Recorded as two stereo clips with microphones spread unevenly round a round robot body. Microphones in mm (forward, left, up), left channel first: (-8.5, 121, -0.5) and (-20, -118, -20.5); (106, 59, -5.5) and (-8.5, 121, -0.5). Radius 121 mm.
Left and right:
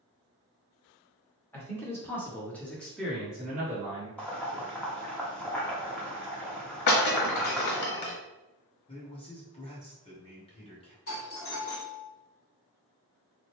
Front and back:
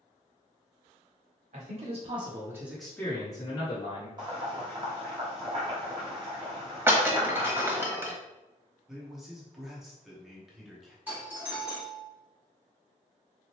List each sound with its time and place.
1.5 s a man speaking: 170° left, 1.6 m; by 4.1 s 10° right, 1.7 m
4.2 s boiling: 175° left, 1.0 m
6.9 s breaking glass: 80° left, 1.3 m
8.9 s a man speaking: 60° left, 1.1 m
11.1 s a doorbell: 80° left, 1.8 m